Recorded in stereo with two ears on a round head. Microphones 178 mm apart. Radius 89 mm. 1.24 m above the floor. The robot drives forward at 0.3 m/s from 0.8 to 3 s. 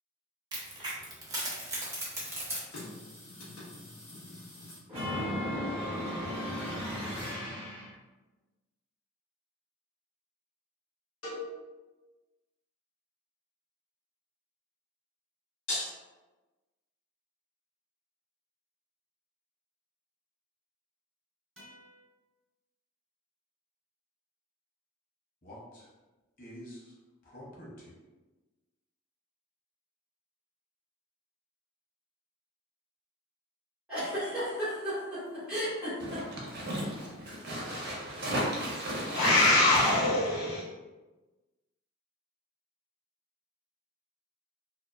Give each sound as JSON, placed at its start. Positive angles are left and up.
{"t": 0.5, "sound": "a crack", "side_deg": -20, "distance_m": 0.6}
{"t": 2.7, "sound": "a running tap", "side_deg": 80, "distance_m": 1.2}
{"t": 4.9, "sound": "a chime", "side_deg": -15, "distance_m": 1.5}
{"t": 11.2, "sound": "a cowbell", "side_deg": 75, "distance_m": 1.4}
{"t": 15.7, "sound": "breaking glass", "side_deg": 65, "distance_m": 1.8}
{"t": 21.6, "sound": "a guitar", "side_deg": -5, "distance_m": 1.9}
{"t": 25.4, "sound": "a man speaking", "side_deg": 45, "distance_m": 0.9}
{"t": 33.9, "sound": "a giggle", "side_deg": -5, "distance_m": 1.3}
{"t": 36.0, "sound": "a zipper", "side_deg": -55, "distance_m": 0.6}
{"t": 39.1, "sound": "a scream", "side_deg": 65, "distance_m": 1.6}